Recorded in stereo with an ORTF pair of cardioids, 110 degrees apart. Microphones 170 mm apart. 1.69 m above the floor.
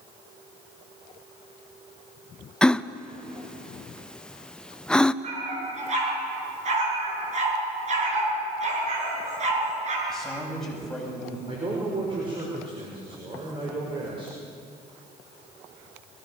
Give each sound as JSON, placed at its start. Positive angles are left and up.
{"t": 2.6, "sound": "a gasp", "azimuth_deg": 5, "distance_m": 0.6}
{"t": 5.2, "sound": "a dog barking", "azimuth_deg": -40, "distance_m": 7.0}
{"t": 10.1, "sound": "a man speaking", "azimuth_deg": 0, "distance_m": 8.0}
{"t": 11.5, "sound": "a man speaking", "azimuth_deg": -30, "distance_m": 5.5}